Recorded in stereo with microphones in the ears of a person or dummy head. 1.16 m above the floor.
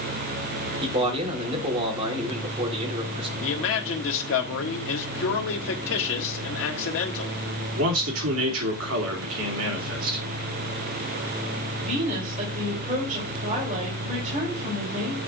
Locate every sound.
0.8 s a man speaking: 35° right (ahead or behind), 2 m
3.4 s a man speaking: 65° left (ahead or behind), 1.6 m
7.8 s a man speaking: 75° right (ahead or behind), 2.5 m
11.8 s a woman speaking: 40° right (ahead or behind), 4 m